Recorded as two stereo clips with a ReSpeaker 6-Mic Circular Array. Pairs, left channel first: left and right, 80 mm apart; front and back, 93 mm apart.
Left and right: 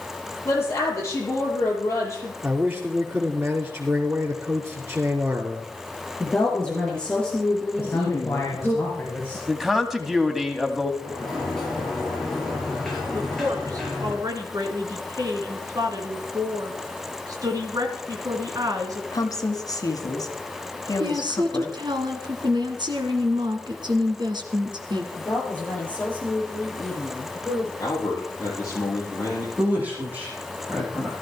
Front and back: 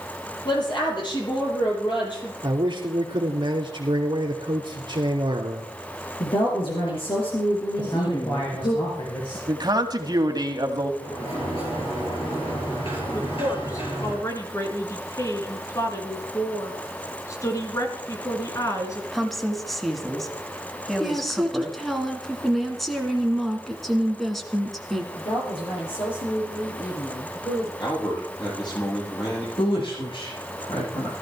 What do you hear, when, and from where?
0.5 s a woman speaking: 35° left, 7.5 m
2.4 s a man speaking: 155° right, 2.5 m
6.2 s a woman speaking: 10° left, 4 m
7.8 s a man speaking: 30° left, 4.5 m
9.5 s a man speaking: 175° right, 1.9 m
11.0 s a sliding door: 5° left, 6 m
13.1 s a woman speaking: 55° right, 3 m
19.1 s a woman speaking: 90° left, 1.8 m
21.0 s a woman speaking: 90° right, 2.5 m
25.1 s a woman speaking: 15° left, 7 m
27.8 s a man speaking: 40° left, 7.5 m
29.6 s a woman speaking: 20° right, 9.5 m